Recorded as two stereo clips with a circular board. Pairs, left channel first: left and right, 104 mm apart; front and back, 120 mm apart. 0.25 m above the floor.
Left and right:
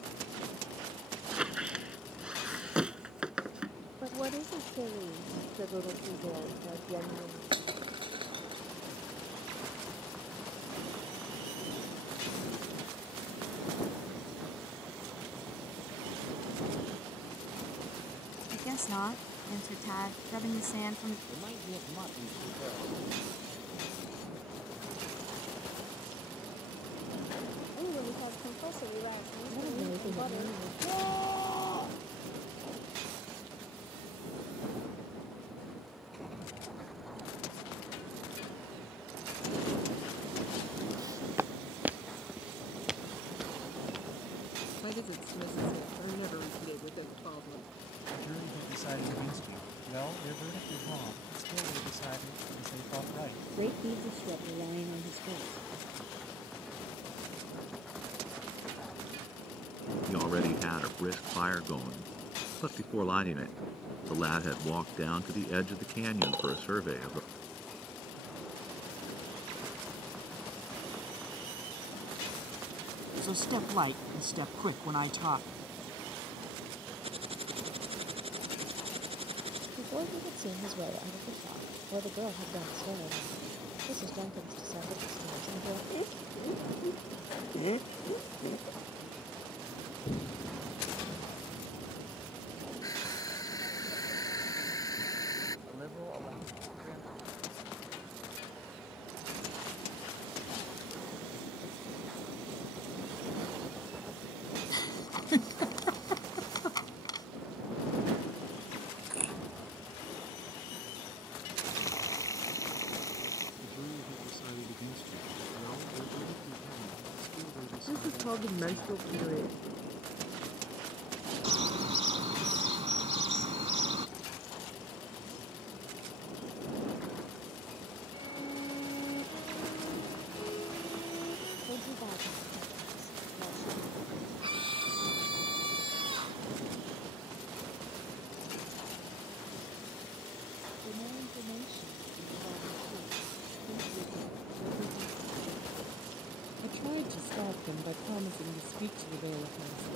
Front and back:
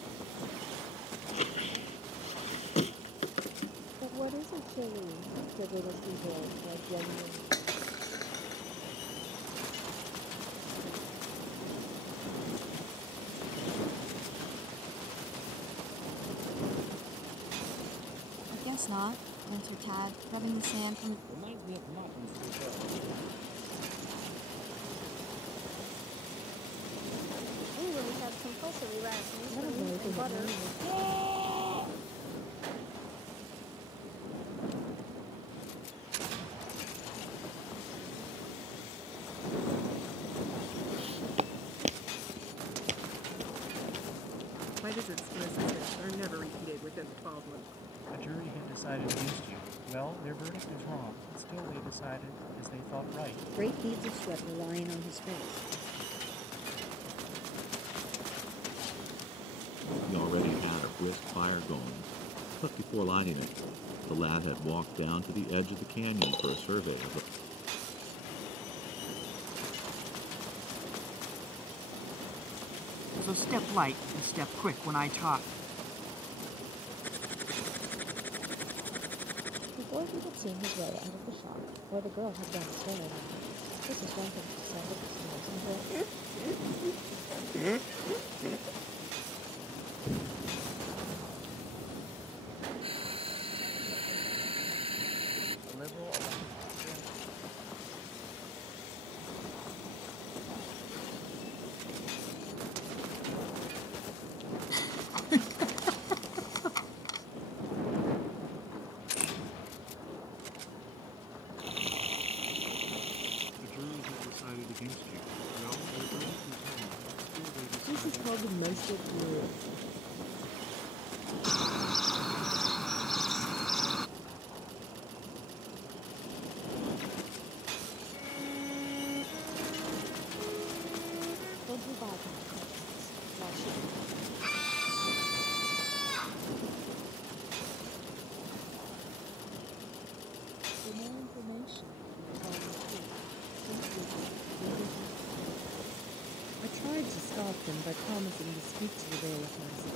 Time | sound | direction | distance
1.3 | a squeak | 10° right | ?
4.0 | a woman speaking | 155° right | ?
7.5 | breaking glass | 55° right | ?
18.5 | a woman speaking | 150° left | ?
21.3 | a man speaking | 175° left | ?
27.8 | a woman speaking | 120° left | ?
29.5 | a woman speaking | 85° right | ?
30.8 | a scream | 140° left | ?
41.0 | footsteps | 140° right | ?
44.8 | a woman speaking | 115° left | ?
48.1 | a man speaking | 60° left | ?
53.6 | a woman speaking | 90° right | ?
60.1 | a man speaking | 10° left | ?
66.2 | a dropped coin | 20° right | ?
73.2 | a man speaking | 105° right | ?
77.0 | typing on a keyboard | 75° right | ?
79.8 | a woman speaking | 135° right | ?
85.9 | laughter | 90° left | ?
90.0 | an explosion | 70° left | ?
92.8 | crushing | 145° left | ?
95.7 | a man speaking | 110° right | ?
104.7 | a giggle | 50° left | ?
109.1 | a crack | 95° right | ?
111.6 | frying | 150° left | ?
113.6 | a man speaking | 105° left | ?
117.9 | a woman speaking | 15° left | ?
121.4 | a bird | 90° right | ?
128.1 | a violin | 120° left | ?
131.7 | a woman speaking | 90° left | ?
134.4 | a scream | 85° right | ?
140.8 | a woman speaking | 135° right | ?
146.6 | a woman speaking | 120° right | ?